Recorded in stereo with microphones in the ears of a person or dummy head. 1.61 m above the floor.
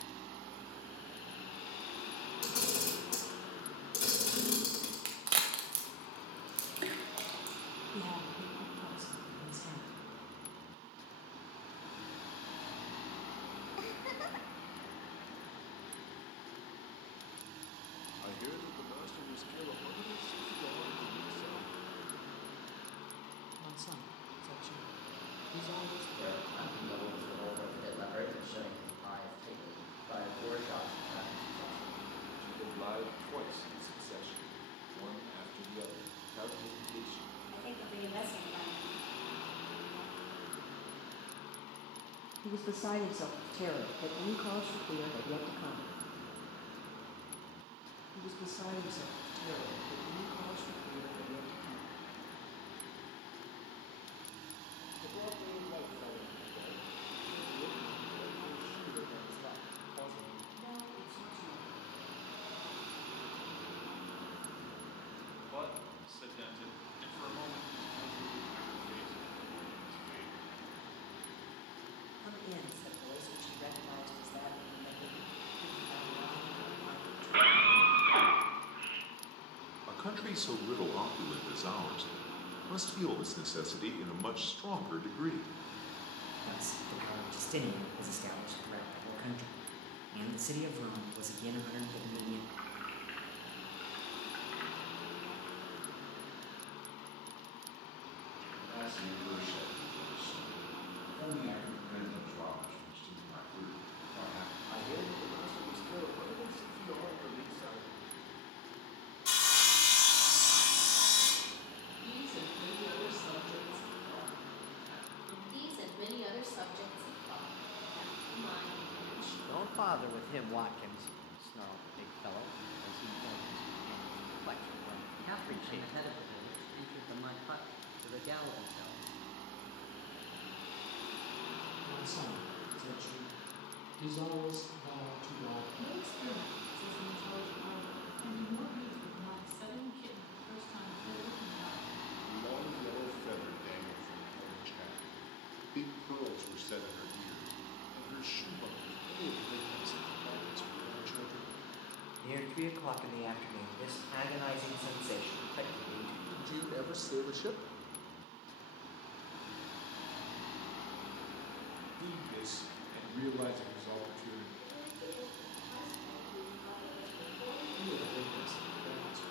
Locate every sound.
2.4 s a camera shutter: 50° left (ahead or behind), 2 m
5.0 s a crack: 30° right (ahead or behind), 0.5 m
7.9 s a woman speaking: 15° right (ahead or behind), 0.8 m
13.8 s a giggle: 80° left, 0.7 m
18.2 s a man speaking: 60° left (ahead or behind), 0.7 m
23.6 s a man speaking: 50° left (ahead or behind), 0.7 m
26.2 s a man speaking: 25° right (ahead or behind), 3 m
32.4 s a man speaking: 15° right (ahead or behind), 1.2 m
37.5 s a woman speaking: 10° left (ahead or behind), 3.5 m
42.4 s a woman speaking: 20° left (ahead or behind), 0.6 m
48.1 s a woman speaking: 25° left (ahead or behind), 1.3 m
55.0 s a man speaking: 50° left (ahead or behind), 0.9 m
60.6 s a man speaking: 30° right (ahead or behind), 0.8 m
65.5 s a man speaking: 5° right (ahead or behind), 1.5 m
72.2 s a woman speaking: 60° left (ahead or behind), 1.4 m
77.2 s a scream: 60° right (ahead or behind), 1.1 m
79.9 s a man speaking: 5° right (ahead or behind), 0.7 m
86.5 s a man speaking: 50° right (ahead or behind), 0.9 m
92.5 s keys jangling: 5° right (ahead or behind), 1.1 m
98.6 s a man speaking: 5° right (ahead or behind), 3.5 m
104.7 s a man speaking: 5° right (ahead or behind), 1.7 m
109.2 s sawing: 75° left (ahead or behind), 1.2 m
112.0 s a woman speaking: 5° right (ahead or behind), 4 m
115.5 s a woman speaking: 15° right (ahead or behind), 3.5 m
119.5 s a man speaking: 50° left (ahead or behind), 0.5 m
125.2 s a man speaking: 80° right, 0.6 m
131.8 s a man speaking: 60° left (ahead or behind), 4 m
135.8 s a woman speaking: 5° right (ahead or behind), 4 m
142.3 s a man speaking: 60° left (ahead or behind), 1.1 m
149.1 s a man speaking: 40° left (ahead or behind), 1.2 m
152.2 s a man speaking: 30° left (ahead or behind), 0.7 m
156.2 s a man speaking: 20° right (ahead or behind), 0.5 m
162.0 s a man speaking: 60° right (ahead or behind), 1.1 m
164.6 s a woman speaking: 85° left, 2.5 m
167.7 s a man speaking: 20° right (ahead or behind), 2.5 m